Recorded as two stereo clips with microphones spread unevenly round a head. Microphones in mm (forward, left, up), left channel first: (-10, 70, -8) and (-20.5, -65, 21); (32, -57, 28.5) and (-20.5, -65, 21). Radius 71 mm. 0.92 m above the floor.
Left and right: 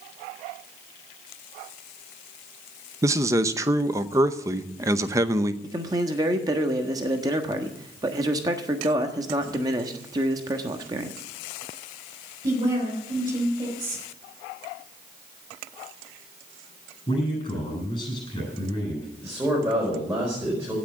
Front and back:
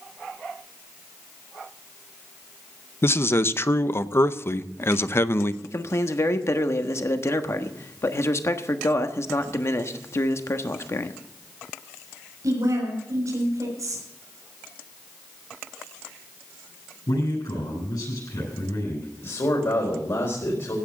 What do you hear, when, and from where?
3.0 s a man speaking: 20° right, 0.8 m
5.6 s a man speaking: 25° right, 1.3 m
12.4 s a woman speaking: 155° right, 6 m
17.1 s a man speaking: 25° left, 9 m
19.2 s a man speaking: 15° right, 4.5 m